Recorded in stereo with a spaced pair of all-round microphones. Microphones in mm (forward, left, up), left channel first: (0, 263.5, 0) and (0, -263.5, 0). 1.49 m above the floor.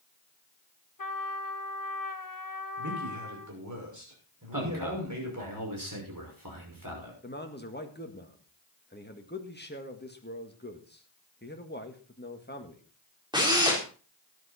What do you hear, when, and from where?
1.0 s a trumpet: 40° left (ahead or behind), 0.8 m
2.8 s a man speaking: 35° right (ahead or behind), 6 m
4.5 s a man speaking: 40° right (ahead or behind), 6 m
7.2 s a man speaking: 20° left (ahead or behind), 1.8 m
13.3 s a drill: 10° right (ahead or behind), 4 m